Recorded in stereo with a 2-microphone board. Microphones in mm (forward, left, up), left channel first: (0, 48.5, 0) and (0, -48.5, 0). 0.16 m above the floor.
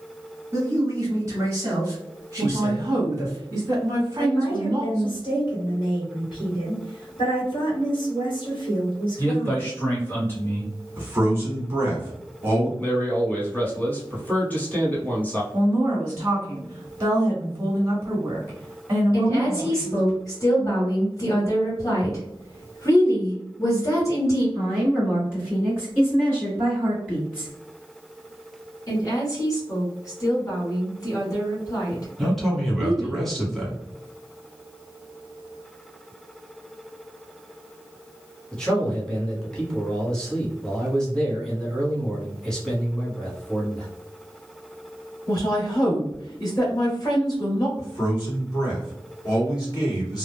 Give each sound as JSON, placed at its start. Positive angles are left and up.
{"t": 0.5, "sound": "a man speaking", "side_deg": -30, "distance_m": 1.5}
{"t": 2.4, "sound": "a woman speaking", "side_deg": -35, "distance_m": 1.7}
{"t": 4.2, "sound": "a woman speaking", "side_deg": 50, "distance_m": 2.0}
{"t": 9.2, "sound": "a man speaking", "side_deg": 25, "distance_m": 1.6}
{"t": 11.0, "sound": "a man speaking", "side_deg": -25, "distance_m": 1.3}
{"t": 12.8, "sound": "a man speaking", "side_deg": 20, "distance_m": 1.1}
{"t": 15.5, "sound": "a woman speaking", "side_deg": -25, "distance_m": 1.8}
{"t": 19.1, "sound": "a woman speaking", "side_deg": 35, "distance_m": 1.6}
{"t": 24.6, "sound": "a woman speaking", "side_deg": -15, "distance_m": 1.6}
{"t": 28.9, "sound": "a woman speaking", "side_deg": 40, "distance_m": 1.5}
{"t": 32.2, "sound": "a man speaking", "side_deg": 5, "distance_m": 1.1}
{"t": 38.5, "sound": "a man speaking", "side_deg": 10, "distance_m": 1.1}
{"t": 45.3, "sound": "a woman speaking", "side_deg": 40, "distance_m": 1.8}
{"t": 47.8, "sound": "a man speaking", "side_deg": 45, "distance_m": 1.8}